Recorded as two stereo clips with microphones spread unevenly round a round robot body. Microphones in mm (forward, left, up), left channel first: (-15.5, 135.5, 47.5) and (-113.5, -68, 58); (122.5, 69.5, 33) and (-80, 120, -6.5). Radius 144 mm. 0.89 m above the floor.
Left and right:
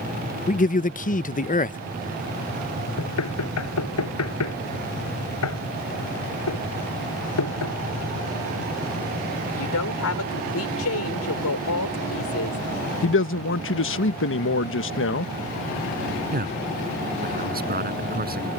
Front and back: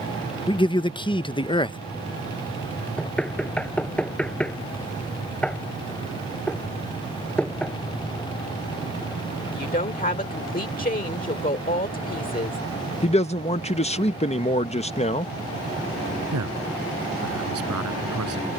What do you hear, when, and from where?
0.5 s a man speaking: 55° left
3.0 s knocking: 70° left
9.4 s a woman speaking: 35° left
13.0 s a man speaking: 50° left
16.3 s a man speaking: 165° right